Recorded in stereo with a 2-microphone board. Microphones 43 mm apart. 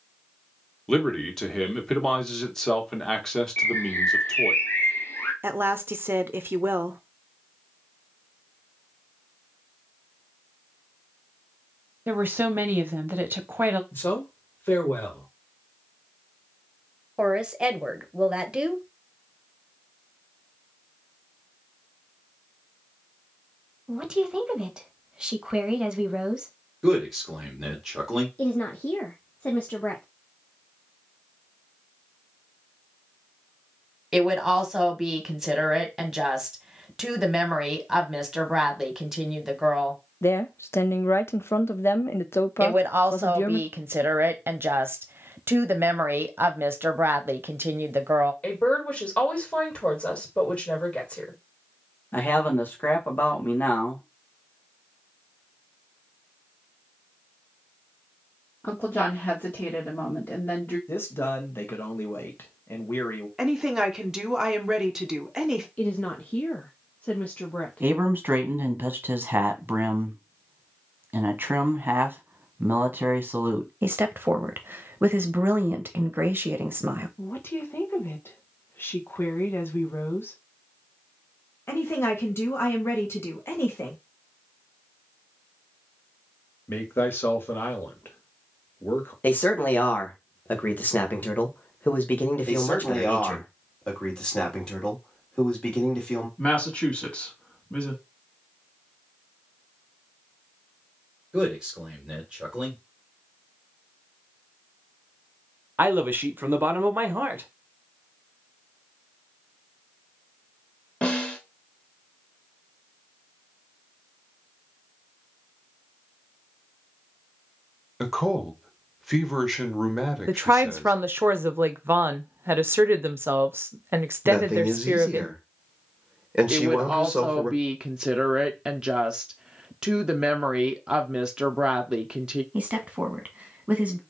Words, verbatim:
Liberty to him epitomizes itself in access to the means of toil. At last he said, "If you will." There were so many of them that it took quite a... So, farewell. Horace Edward, will that do? What do you think of it? She queried as we rose. Good, exclaimed Ned, chuckling. It is not here, said Mister Brett. It would also be considerate and just to the memory of Mister Bradley, continued the girl. There, standing right in front of them in the towpath. It would also be considerate and just to the memory of Mister Bradley, continued the girl. A bird which is always flying towards us, but which never gets here. I haven't a scrap about me now. Uncle John hesitated a moment and then drew... This done, they could only wait, and weary... Anything I can do, I am ready to do. Anything... It is not here, said Mister Brett. Abram straightened and touched his hat brim in a trim half-military salute. He stepped forward with his brilliant, ingratiating smile. What do you think of it? She queried as we rose. Anything I can do, I am ready to do. Anything. Make thyself an island. Work. They certainly are, agreed the snapping turtle, who was beginning to feel much better nature. Agreed the snapping turtle, who was beginning to feel... Massachusetts. Visit. Good, exclaimed Ned, chuckling. I love a sheep from the bottom of my heart. A cold, feverish and rheumatic. The tribes says, from the shores of Lake Vaughan had asserted themselves and extended Nothing their sphere of it. And she it would also be considerate and just to the memory of Mister Bradley. Continued. He stepped forward with his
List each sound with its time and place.
0.9 s a man speaking: 10° left (ahead or behind), 1.2 m
3.6 s a bird: 55° left (ahead or behind), 1.0 m
5.4 s a woman speaking: 60° right (ahead or behind), 0.6 m
12.1 s a woman speaking: 50° right (ahead or behind), 0.9 m
13.9 s a man speaking: 55° left (ahead or behind), 1.7 m
17.2 s a woman speaking: 20° right (ahead or behind), 0.9 m
23.9 s a woman speaking: 20° right (ahead or behind), 1.1 m
26.8 s a man speaking: 10° right (ahead or behind), 1.6 m
28.4 s a woman speaking: 35° left (ahead or behind), 0.8 m
34.1 s a woman speaking: 10° right (ahead or behind), 1.5 m
40.2 s a woman speaking: 75° left (ahead or behind), 0.5 m
42.6 s a woman speaking: 60° right (ahead or behind), 0.8 m
48.4 s a woman speaking: 25° left (ahead or behind), 2.5 m
52.1 s a man speaking: 50° left (ahead or behind), 1.2 m
58.6 s a woman speaking: 55° left (ahead or behind), 1.6 m
60.9 s a man speaking: 55° left (ahead or behind), 1.1 m
63.4 s a woman speaking: 10° right (ahead or behind), 1.1 m
65.8 s a woman speaking: 35° left (ahead or behind), 0.7 m
67.8 s a man speaking: 50° right (ahead or behind), 1.1 m
73.8 s a woman speaking: 55° right (ahead or behind), 0.8 m
77.2 s a woman speaking: 60° left (ahead or behind), 1.1 m
81.7 s a woman speaking: 70° left (ahead or behind), 1.3 m
86.7 s a man speaking: 60° left (ahead or behind), 1.4 m
89.2 s a man speaking: 45° left (ahead or behind), 1.2 m
92.5 s a man speaking: 20° left (ahead or behind), 2 m
96.4 s a woman speaking: 30° left (ahead or behind), 2.5 m
101.3 s a man speaking: 15° right (ahead or behind), 1.8 m
105.8 s a man speaking: 50° right (ahead or behind), 0.7 m
111.0 s a snare drum: 25° left (ahead or behind), 1.5 m
118.0 s a man speaking: 5° right (ahead or behind), 1.1 m
120.3 s a woman speaking: 60° right (ahead or behind), 0.5 m
124.2 s a man speaking: 20° right (ahead or behind), 1.3 m
126.5 s a woman speaking: 20° right (ahead or behind), 0.6 m
132.5 s a woman speaking: 35° right (ahead or behind), 1.6 m